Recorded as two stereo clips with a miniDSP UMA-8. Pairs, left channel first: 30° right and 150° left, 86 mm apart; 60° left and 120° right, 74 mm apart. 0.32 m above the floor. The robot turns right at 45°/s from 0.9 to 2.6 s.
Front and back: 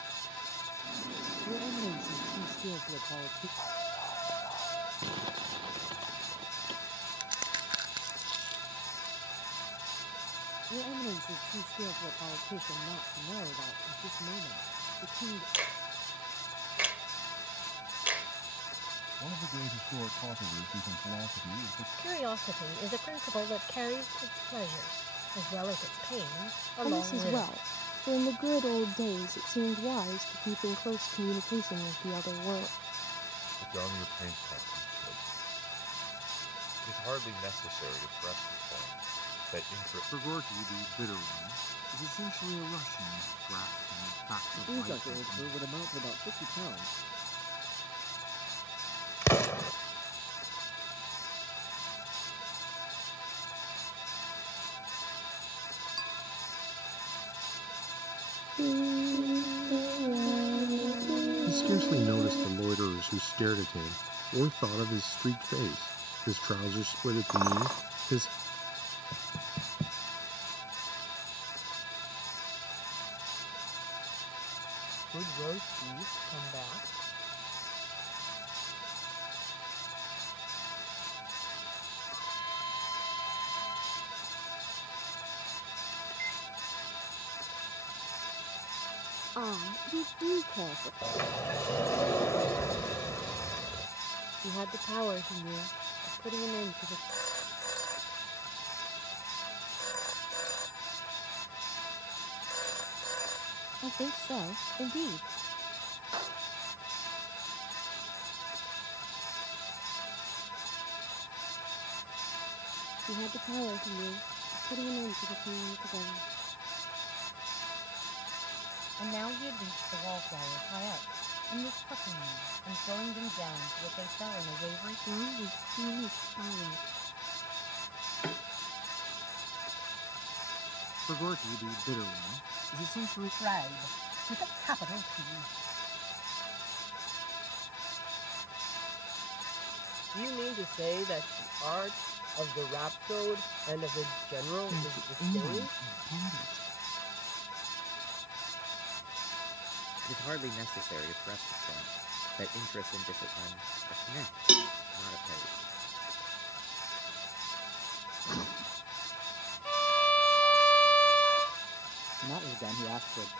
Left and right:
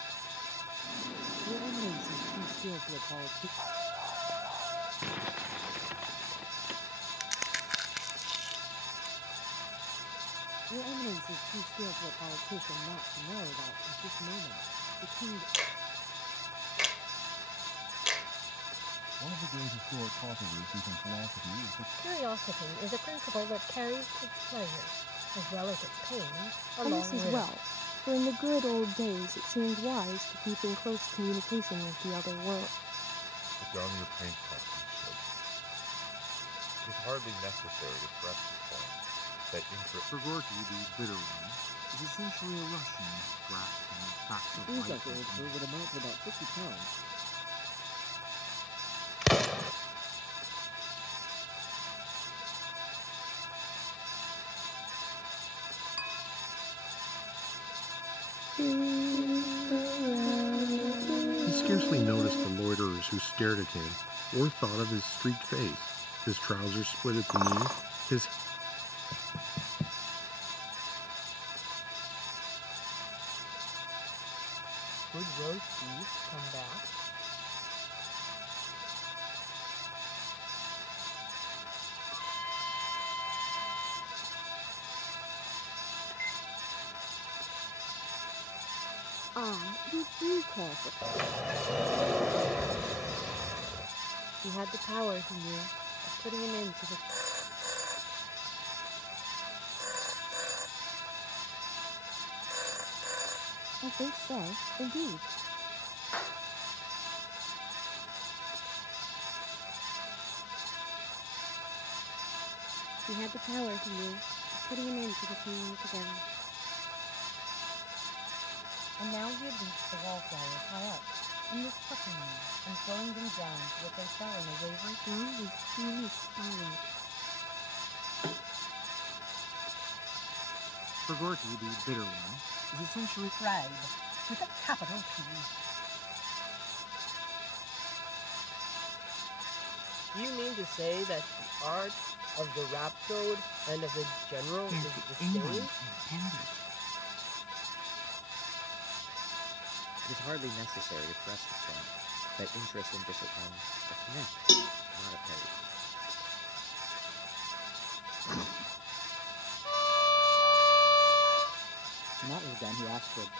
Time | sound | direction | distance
1.4 | a woman speaking | 115° right | ?
3.6 | a scream | 65° right | ?
5.0 | crumpling | 165° left | ?
7.2 | a crack | 155° left | ?
10.7 | a woman speaking | 30° left | ?
15.5 | a finger snap | 175° left | ?
19.2 | a man speaking | 125° right | ?
22.0 | a woman speaking | 110° right | ?
26.8 | a woman speaking | 65° right | ?
33.6 | a man speaking | 10° right | ?
36.8 | a man speaking | 130° right | ?
40.1 | a man speaking | 20° left | ?
44.5 | a man speaking | 135° right | ?
49.2 | an explosion | 25° right | ?
56.0 | a bell | 175° left | ?
58.6 | singing | 130° left | ?
61.5 | a man speaking | 130° left | ?
67.3 | a bird | 160° right | ?
69.1 | knocking | 125° left | ?
75.1 | a woman speaking | 10° left | ?
82.1 | a trumpet | 5° right | ?
86.1 | a microwave | 15° left | ?
89.3 | a woman speaking | 110° left | ?
91.0 | a sliding door | 35° right | ?
94.4 | a woman speaking | 45° right | ?
97.1 | a phone ringing | 75° right | ?
103.8 | a woman speaking | 115° right | ?
106.1 | a clap | 130° left | ?
113.1 | a woman speaking | 10° right | ?
119.0 | a woman speaking | 45° left | ?
125.1 | a woman speaking | 95° left | ?
128.2 | a piano | 105° right | ?
131.1 | a man speaking | 50° right | ?
133.4 | a man speaking | 110° left | ?
140.1 | a man speaking | 165° left | ?
144.7 | a woman speaking | 5° right | ?
150.1 | a man speaking | 95° right | ?
154.5 | a cowbell | 75° left | ?
158.2 | a whoosh | 15° left | ?
159.7 | a violin | 45° left | ?
162.2 | a man speaking | 140° right | ?